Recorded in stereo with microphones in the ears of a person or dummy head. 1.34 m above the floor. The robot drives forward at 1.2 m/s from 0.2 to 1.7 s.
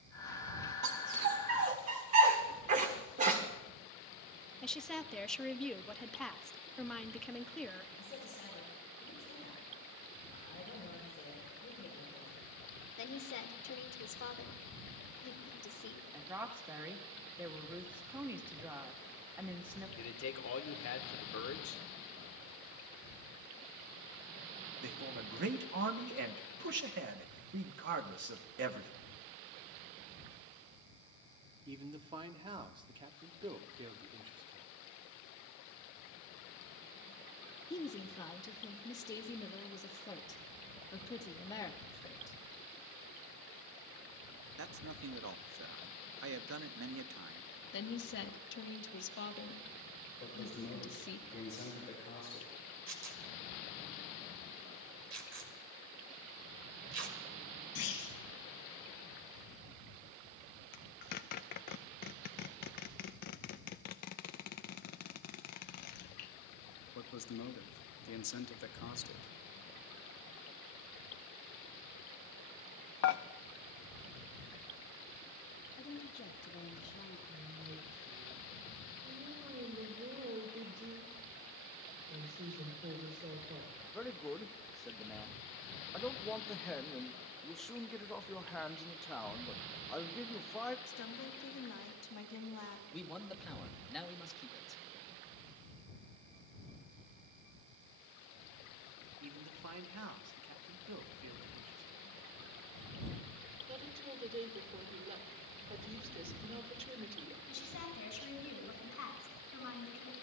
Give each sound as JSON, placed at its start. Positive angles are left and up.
{"t": 0.8, "sound": "a dog barking", "side_deg": -60, "distance_m": 1.4}
{"t": 4.6, "sound": "a woman speaking", "side_deg": 0, "distance_m": 0.6}
{"t": 8.0, "sound": "a woman speaking", "side_deg": 45, "distance_m": 5.5}
{"t": 13.0, "sound": "a woman speaking", "side_deg": 60, "distance_m": 1.4}
{"t": 16.1, "sound": "a woman speaking", "side_deg": -15, "distance_m": 1.4}
{"t": 20.0, "sound": "a man speaking", "side_deg": 65, "distance_m": 1.3}
{"t": 24.8, "sound": "a man speaking", "side_deg": -60, "distance_m": 1.2}
{"t": 31.7, "sound": "a man speaking", "side_deg": -25, "distance_m": 0.7}
{"t": 37.7, "sound": "a woman speaking", "side_deg": 15, "distance_m": 0.7}
{"t": 44.6, "sound": "a man speaking", "side_deg": -65, "distance_m": 0.6}
{"t": 47.7, "sound": "a woman speaking", "side_deg": 60, "distance_m": 1.2}
{"t": 50.2, "sound": "a man speaking", "side_deg": 40, "distance_m": 4.5}
{"t": 52.9, "sound": "tearing paper", "side_deg": -65, "distance_m": 1.9}
{"t": 57.8, "sound": "a clunk", "side_deg": 80, "distance_m": 6.0}
{"t": 60.7, "sound": "a zipper", "side_deg": 50, "distance_m": 0.5}
{"t": 67.0, "sound": "a man speaking", "side_deg": 75, "distance_m": 0.8}
{"t": 73.0, "sound": "dishes clattering", "side_deg": 60, "distance_m": 0.6}
{"t": 75.8, "sound": "a woman speaking", "side_deg": 40, "distance_m": 1.3}
{"t": 77.3, "sound": "a woman speaking", "side_deg": -50, "distance_m": 3.0}
{"t": 83.9, "sound": "a man speaking", "side_deg": 0, "distance_m": 0.6}
{"t": 90.9, "sound": "a woman speaking", "side_deg": 70, "distance_m": 1.8}
{"t": 92.9, "sound": "a man speaking", "side_deg": 0, "distance_m": 1.1}
{"t": 99.2, "sound": "a man speaking", "side_deg": -80, "distance_m": 1.2}
{"t": 103.7, "sound": "a woman speaking", "side_deg": -35, "distance_m": 1.9}
{"t": 107.5, "sound": "a woman speaking", "side_deg": 75, "distance_m": 6.5}